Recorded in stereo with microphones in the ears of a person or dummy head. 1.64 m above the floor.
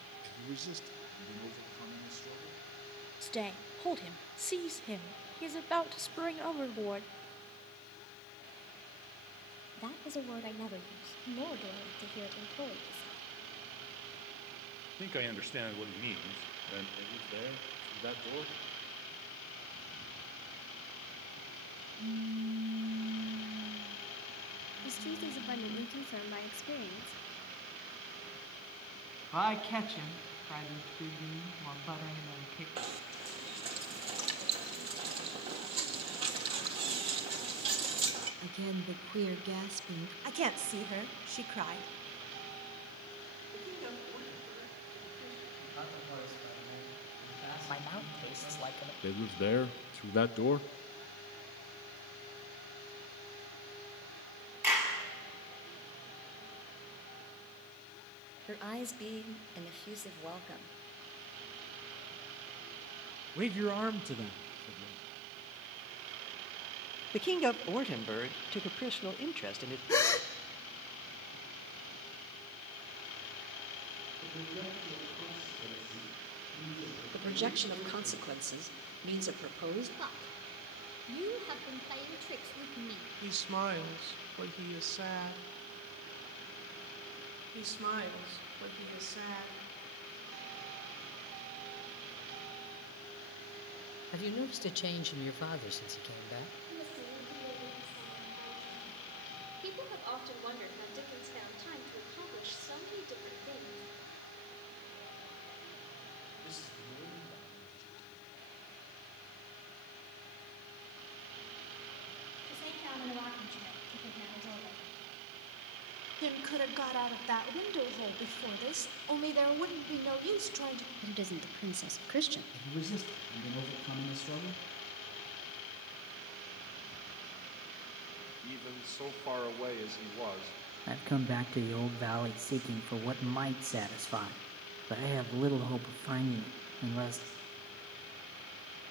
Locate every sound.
0.2 s a man speaking: 65° right (ahead or behind), 0.8 m; by 2.6 s 85° right, 2.5 m
3.2 s a woman speaking: centre (ahead or behind), 0.7 m
9.8 s a woman speaking: 15° left (ahead or behind), 1.4 m
15.0 s a man speaking: 15° right (ahead or behind), 1.2 m
17.0 s a man speaking: 60° right (ahead or behind), 2.5 m
22.0 s a pop: 45° right (ahead or behind), 0.8 m
24.8 s a woman speaking: 60° left (ahead or behind), 0.6 m
29.3 s a woman speaking: 5° left (ahead or behind), 2 m
32.8 s knocking: 35° right (ahead or behind), 1.7 m
38.4 s a woman speaking: 70° right (ahead or behind), 1.2 m
40.2 s a woman speaking: 30° right (ahead or behind), 1.1 m
43.5 s a man speaking: 35° right (ahead or behind), 5.5 m
45.6 s a man speaking: 70° right (ahead or behind), 9 m
47.7 s a man speaking: 30° left (ahead or behind), 1.1 m
49.0 s a man speaking: 55° left (ahead or behind), 0.5 m
54.6 s a clap: 10° right (ahead or behind), 9.5 m
58.5 s a woman speaking: centre (ahead or behind), 1.3 m
63.4 s a man speaking: 5° right (ahead or behind), 0.6 m
67.1 s a man speaking: 5° left (ahead or behind), 0.7 m
69.9 s a gasp: 20° left (ahead or behind), 0.6 m
74.2 s a man speaking: 15° right (ahead or behind), 7.5 m
77.1 s a man speaking: 65° right (ahead or behind), 2.0 m
80.0 s a woman speaking: 30° right (ahead or behind), 2 m
83.2 s a woman speaking: 60° right (ahead or behind), 1.3 m
87.5 s a woman speaking: 65° right (ahead or behind), 3 m
94.1 s a man speaking: 70° left (ahead or behind), 0.9 m
96.7 s a woman speaking: 85° right, 5 m
99.6 s a woman speaking: 45° right (ahead or behind), 5 m
106.4 s a man speaking: 20° left (ahead or behind), 3 m
112.5 s a woman speaking: 15° right (ahead or behind), 8.5 m
116.2 s a woman speaking: 80° right, 1.8 m
121.0 s a woman speaking: 65° right (ahead or behind), 1.3 m
122.5 s a man speaking: 50° left (ahead or behind), 1.5 m
128.4 s a man speaking: 20° right (ahead or behind), 2.5 m
130.9 s a man speaking: 15° right (ahead or behind), 0.7 m